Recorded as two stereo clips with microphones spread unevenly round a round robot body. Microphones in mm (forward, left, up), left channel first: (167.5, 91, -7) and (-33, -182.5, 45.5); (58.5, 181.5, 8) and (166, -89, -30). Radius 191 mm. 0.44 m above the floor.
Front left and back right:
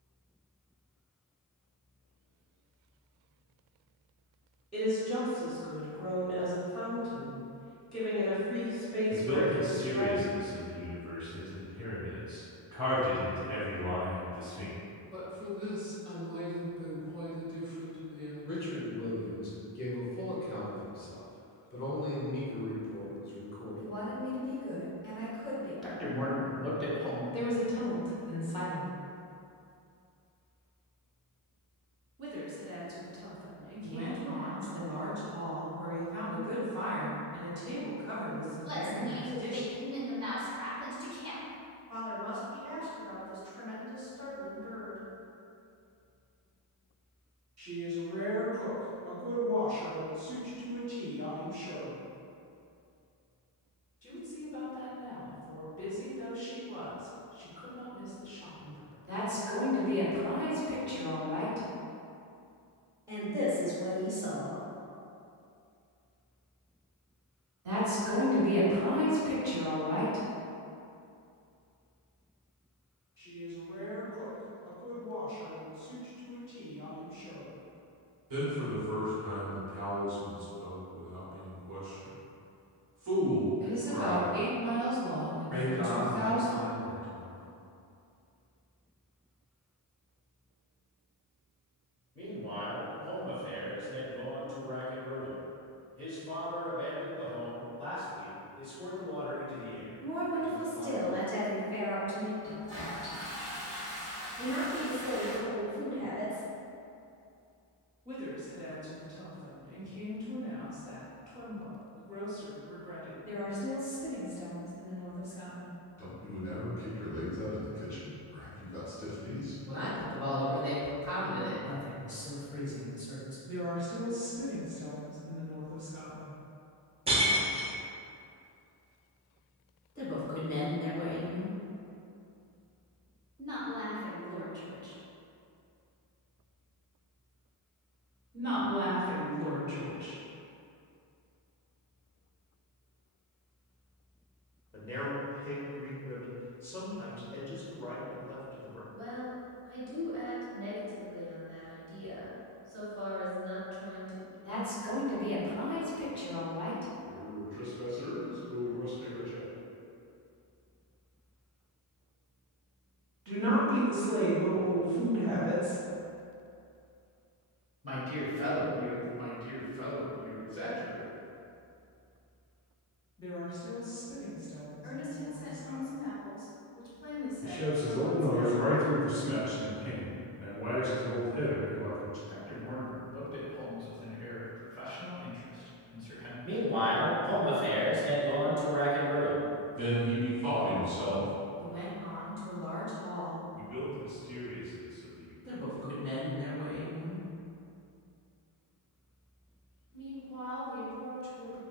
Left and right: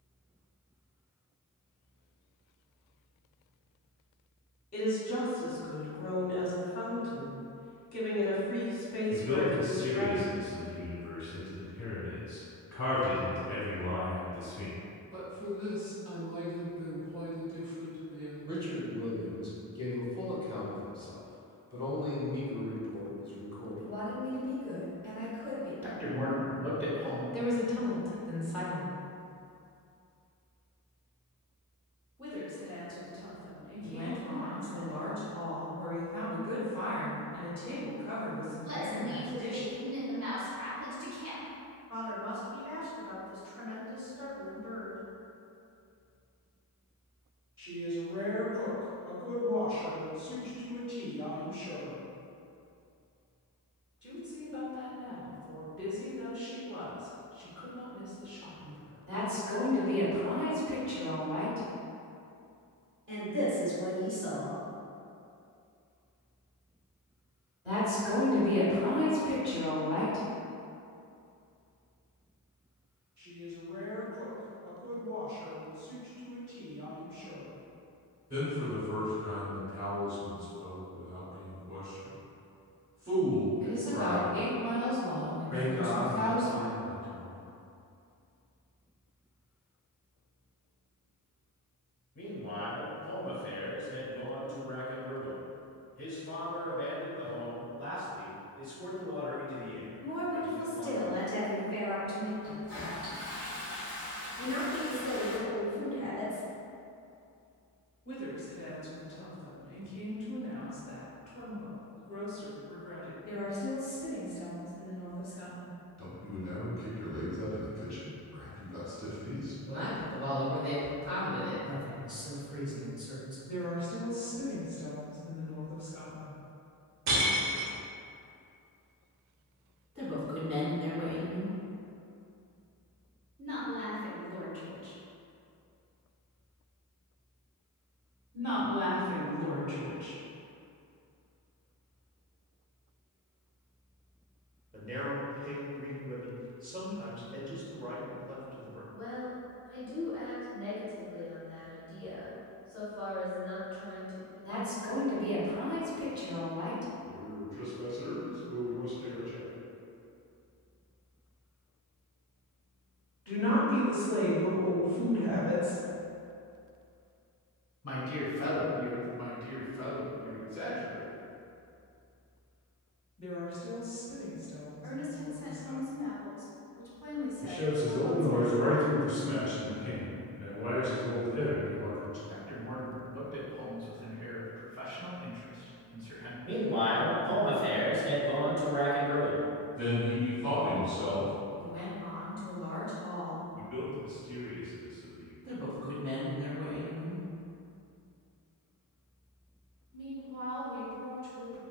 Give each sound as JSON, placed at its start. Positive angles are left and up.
{"t": 4.7, "sound": "a woman speaking", "azimuth_deg": 115, "distance_m": 0.7}
{"t": 9.1, "sound": "a man speaking", "azimuth_deg": 155, "distance_m": 1.0}
{"t": 15.1, "sound": "a woman speaking", "azimuth_deg": -45, "distance_m": 1.7}
{"t": 18.4, "sound": "a man speaking", "azimuth_deg": 5, "distance_m": 1.2}
{"t": 23.8, "sound": "a woman speaking", "azimuth_deg": -40, "distance_m": 1.7}
{"t": 25.8, "sound": "a man speaking", "azimuth_deg": -15, "distance_m": 0.7}
{"t": 27.3, "sound": "a woman speaking", "azimuth_deg": 10, "distance_m": 0.8}
{"t": 32.2, "sound": "a woman speaking", "azimuth_deg": -120, "distance_m": 0.8}
{"t": 33.8, "sound": "a woman speaking", "azimuth_deg": -155, "distance_m": 1.0}
{"t": 38.6, "sound": "a woman speaking", "azimuth_deg": -45, "distance_m": 1.4}
{"t": 41.9, "sound": "a woman speaking", "azimuth_deg": -120, "distance_m": 1.7}
{"t": 47.6, "sound": "a woman speaking", "azimuth_deg": -120, "distance_m": 1.3}
{"t": 54.0, "sound": "a woman speaking", "azimuth_deg": 10, "distance_m": 1.6}
{"t": 59.1, "sound": "a woman speaking", "azimuth_deg": -65, "distance_m": 1.7}
{"t": 63.1, "sound": "a woman speaking", "azimuth_deg": -40, "distance_m": 1.6}
{"t": 67.7, "sound": "a woman speaking", "azimuth_deg": -150, "distance_m": 1.0}
{"t": 73.2, "sound": "a woman speaking", "azimuth_deg": -35, "distance_m": 1.6}
{"t": 78.3, "sound": "a man speaking", "azimuth_deg": -120, "distance_m": 1.2}
{"t": 83.6, "sound": "a woman speaking", "azimuth_deg": -60, "distance_m": 1.9}
{"t": 85.5, "sound": "a man speaking", "azimuth_deg": 180, "distance_m": 1.3}
{"t": 92.2, "sound": "a man speaking", "azimuth_deg": 165, "distance_m": 0.9}
{"t": 97.8, "sound": "a man speaking", "azimuth_deg": -50, "distance_m": 1.9}
{"t": 100.0, "sound": "a woman speaking", "azimuth_deg": -30, "distance_m": 1.2}
{"t": 102.4, "sound": "a toilet flushing", "azimuth_deg": -25, "distance_m": 1.7}
{"t": 104.4, "sound": "a woman speaking", "azimuth_deg": 120, "distance_m": 1.0}
{"t": 108.0, "sound": "a woman speaking", "azimuth_deg": 170, "distance_m": 0.8}
{"t": 113.2, "sound": "a woman speaking", "azimuth_deg": 100, "distance_m": 0.8}
{"t": 116.0, "sound": "a man speaking", "azimuth_deg": 10, "distance_m": 1.2}
{"t": 119.7, "sound": "a man speaking", "azimuth_deg": -70, "distance_m": 1.6}
{"t": 121.6, "sound": "a man speaking", "azimuth_deg": 10, "distance_m": 1.5}
{"t": 123.5, "sound": "a woman speaking", "azimuth_deg": -160, "distance_m": 0.8}
{"t": 127.1, "sound": "breaking glass", "azimuth_deg": -50, "distance_m": 0.6}
{"t": 129.9, "sound": "a woman speaking", "azimuth_deg": -5, "distance_m": 1.7}
{"t": 133.4, "sound": "a woman speaking", "azimuth_deg": -40, "distance_m": 0.9}
{"t": 138.3, "sound": "a woman speaking", "azimuth_deg": -65, "distance_m": 1.6}
{"t": 144.7, "sound": "a man speaking", "azimuth_deg": -20, "distance_m": 1.1}
{"t": 148.9, "sound": "a woman speaking", "azimuth_deg": -155, "distance_m": 1.0}
{"t": 154.4, "sound": "a woman speaking", "azimuth_deg": -5, "distance_m": 1.2}
{"t": 157.0, "sound": "a man speaking", "azimuth_deg": -110, "distance_m": 1.4}
{"t": 163.2, "sound": "a woman speaking", "azimuth_deg": -140, "distance_m": 1.2}
{"t": 167.8, "sound": "a man speaking", "azimuth_deg": 160, "distance_m": 0.9}
{"t": 169.2, "sound": "a man speaking", "azimuth_deg": 5, "distance_m": 1.5}
{"t": 173.2, "sound": "a woman speaking", "azimuth_deg": 60, "distance_m": 0.8}
{"t": 174.8, "sound": "a woman speaking", "azimuth_deg": 25, "distance_m": 0.9}
{"t": 177.4, "sound": "a man speaking", "azimuth_deg": 65, "distance_m": 1.0}
{"t": 182.3, "sound": "a man speaking", "azimuth_deg": -45, "distance_m": 1.8}
{"t": 186.4, "sound": "a man speaking", "azimuth_deg": -70, "distance_m": 1.3}
{"t": 189.8, "sound": "a man speaking", "azimuth_deg": -140, "distance_m": 1.3}
{"t": 191.6, "sound": "a woman speaking", "azimuth_deg": -130, "distance_m": 1.3}
{"t": 193.5, "sound": "a man speaking", "azimuth_deg": -10, "distance_m": 1.9}
{"t": 195.4, "sound": "a woman speaking", "azimuth_deg": -50, "distance_m": 1.7}
{"t": 199.9, "sound": "a woman speaking", "azimuth_deg": -25, "distance_m": 1.9}